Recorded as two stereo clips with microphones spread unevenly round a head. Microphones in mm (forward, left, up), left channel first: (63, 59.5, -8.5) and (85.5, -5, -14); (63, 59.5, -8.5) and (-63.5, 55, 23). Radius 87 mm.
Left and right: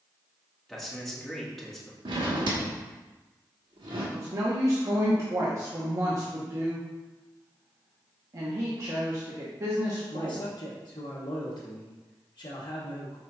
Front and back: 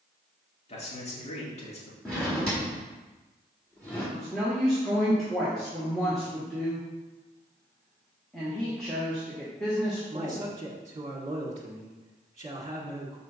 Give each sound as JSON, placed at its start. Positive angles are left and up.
{"t": 0.7, "sound": "a man speaking", "azimuth_deg": 25, "distance_m": 2.0}
{"t": 2.0, "sound": "a drawer", "azimuth_deg": -85, "distance_m": 1.3}
{"t": 4.2, "sound": "a woman speaking", "azimuth_deg": -70, "distance_m": 1.0}
{"t": 10.1, "sound": "a man speaking", "azimuth_deg": 130, "distance_m": 1.3}